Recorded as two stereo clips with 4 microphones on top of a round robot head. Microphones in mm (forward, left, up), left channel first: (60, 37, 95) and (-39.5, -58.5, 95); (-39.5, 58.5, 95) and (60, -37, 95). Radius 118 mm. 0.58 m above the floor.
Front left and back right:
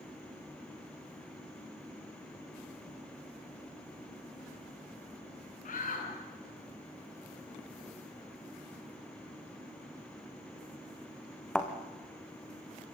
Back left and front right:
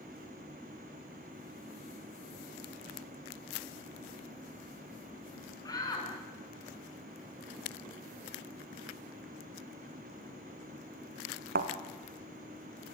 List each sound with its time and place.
5.7 s a shout: 70° left, 7.5 m
11.6 s a thud: 45° right, 2 m